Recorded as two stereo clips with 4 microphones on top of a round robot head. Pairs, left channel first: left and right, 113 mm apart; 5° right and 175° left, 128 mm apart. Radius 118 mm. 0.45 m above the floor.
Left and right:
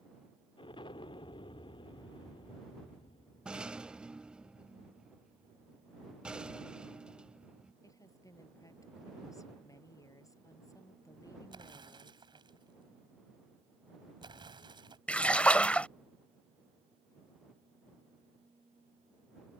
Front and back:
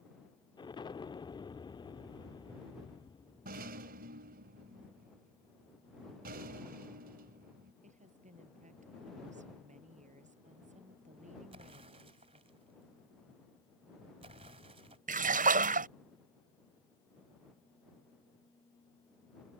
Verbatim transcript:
It has been in practical use for many years on some of the leading railroads of the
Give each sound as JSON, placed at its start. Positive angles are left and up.
{"t": 0.6, "sound": "an explosion", "azimuth_deg": 50}
{"t": 3.5, "sound": "a rattle", "azimuth_deg": -175}
{"t": 7.8, "sound": "a woman speaking", "azimuth_deg": 150}
{"t": 11.5, "sound": "an explosion", "azimuth_deg": -135}
{"t": 15.1, "sound": "a splash", "azimuth_deg": 170}